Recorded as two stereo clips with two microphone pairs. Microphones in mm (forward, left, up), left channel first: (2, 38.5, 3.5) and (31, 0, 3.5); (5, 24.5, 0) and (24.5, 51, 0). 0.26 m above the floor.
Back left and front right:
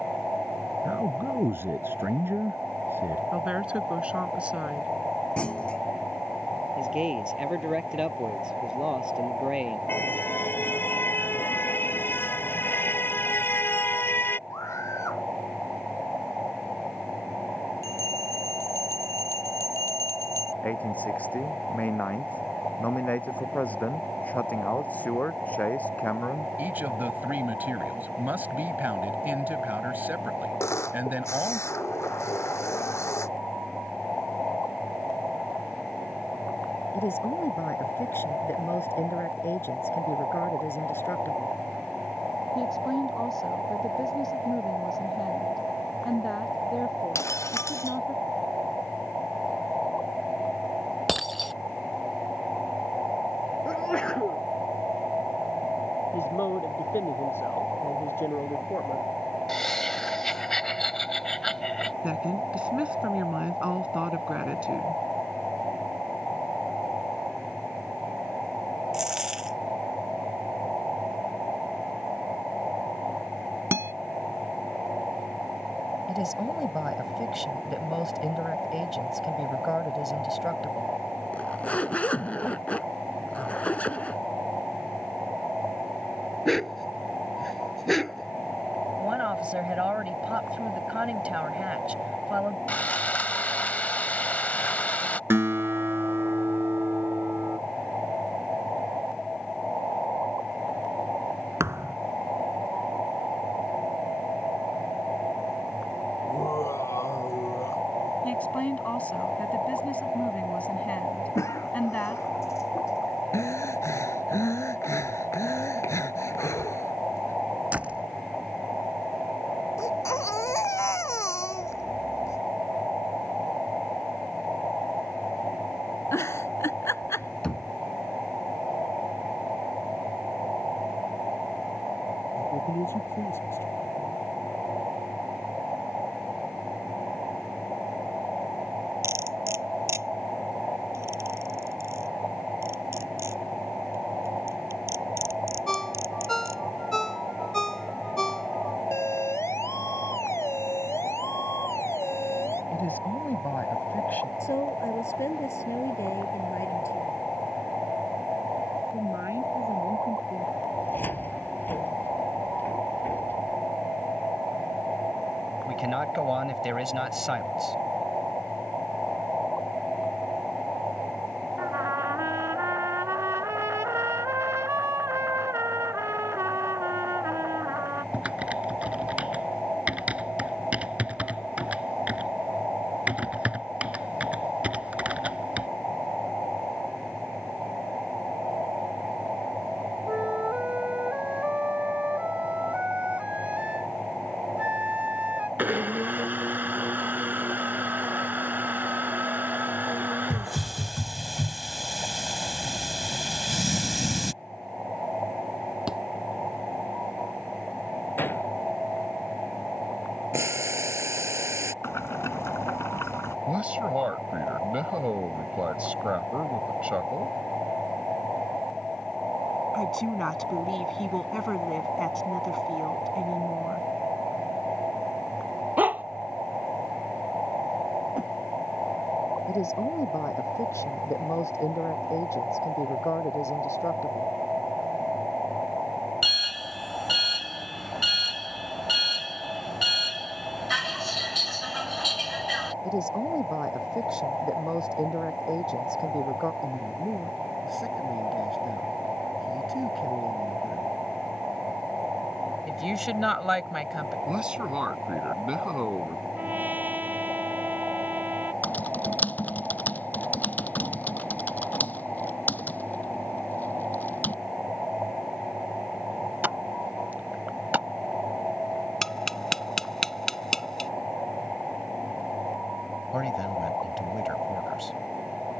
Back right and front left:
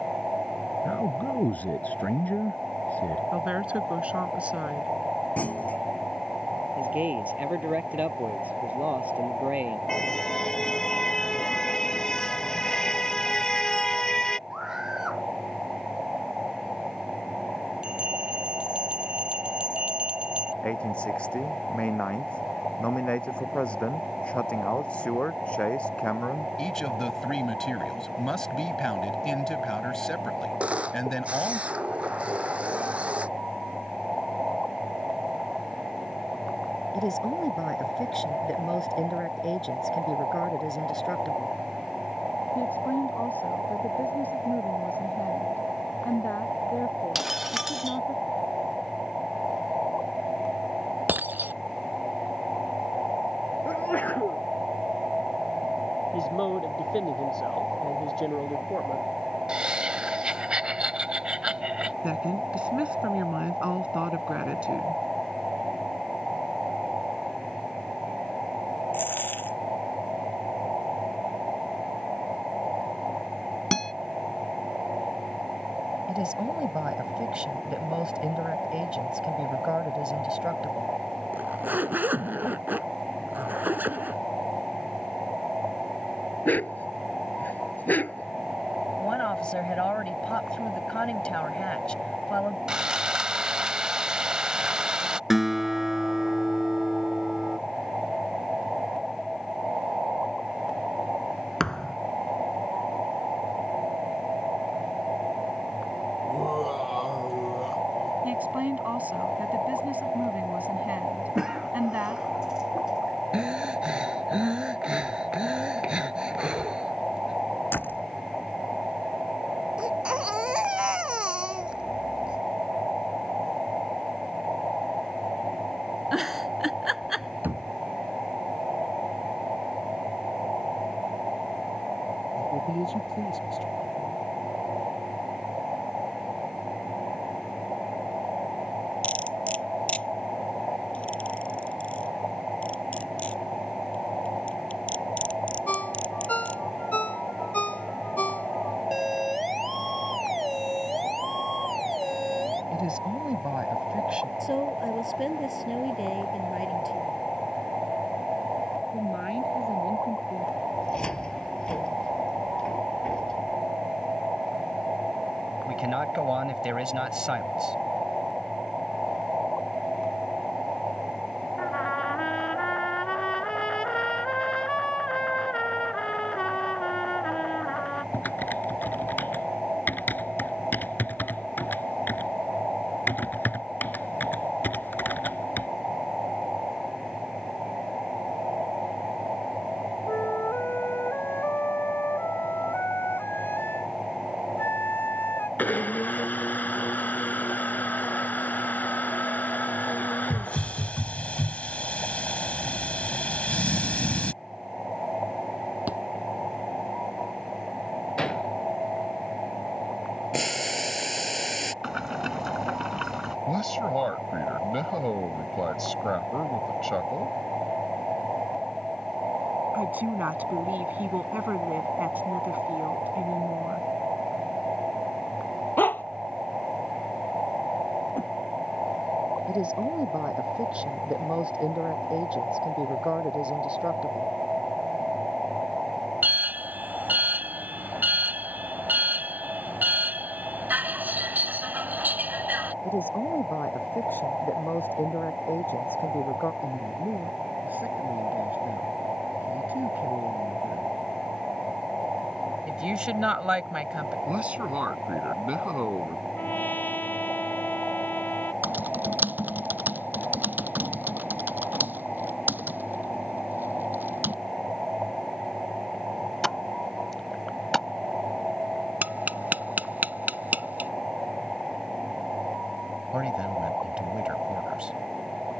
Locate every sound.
0.8 s a man speaking: 90° right
3.3 s a woman speaking: 10° left
5.4 s a clunk: 165° right
6.8 s a man speaking: 20° left
9.9 s a car horn: 165° left
14.5 s a scream: 130° left
17.8 s a bell: 115° left
20.6 s a man speaking: 175° right
26.6 s a man speaking: 60° right
30.6 s a camera shutter: 105° left
36.9 s a woman speaking: 160° left
42.5 s a woman speaking: 150° right
47.1 s breaking glass: 135° left
51.1 s breaking glass: 35° left
53.6 s a sneeze: 160° right
56.1 s a man speaking: 165° left
59.5 s laughter: 55° left
62.0 s a woman speaking: 10° left
68.9 s a dropped coin: 130° right
73.7 s a guitar: 50° right
76.1 s a woman speaking: 30° left
81.3 s a zipper: 65° left
86.5 s a dog barking: 150° right
89.0 s a woman speaking: 95° right
92.7 s sawing: 95° left
95.3 s a guitar: 20° right
101.6 s a thud: 50° right
106.2 s laughter: 140° left
108.2 s a woman speaking: 70° left
111.3 s a cough: 125° left
113.3 s breathing: 115° left
117.7 s a door slam: 115° right
119.8 s a baby crying: 115° left
126.1 s a giggle: 135° left
127.4 s knocking: 55° left
132.4 s a man speaking: 155° left
139.0 s cutlery clinking: 75° right
145.7 s a ringtone: 155° right
148.9 s a siren: 140° left; by 152.6 s 150° left
152.7 s a woman speaking: 100° left
154.4 s a woman speaking: 140° left
158.9 s a woman speaking: 40° right
160.8 s a cupboard door: 175° left
165.7 s a man speaking: 20° left
171.6 s a trumpet: 55° right
178.1 s typing on a keyboard: 115° right
190.1 s a flute: 115° right
195.6 s a blender: 100° right
200.3 s a hiss: 140° right
205.9 s a thud: 20° left
208.2 s a gunshot: 170° left
210.3 s boiling: 40° right
211.8 s boiling: 130° left
213.5 s a man speaking: 50° right
219.7 s a woman speaking: 45° left
225.8 s a dog barking: 110° right
228.2 s a whoosh: 120° right
229.5 s a woman speaking: 110° left
236.2 s an alarm: 35° left
242.8 s a woman speaking: 130° right
246.6 s a man speaking: 35° left
252.7 s a woman speaking: 25° left
254.3 s a man speaking: 15° left
256.4 s a trumpet: 105° right
258.6 s typing on a keyboard: 70° left
266.4 s a pop: 45° right
269.0 s tapping: 45° left
273.1 s a man speaking: 40° left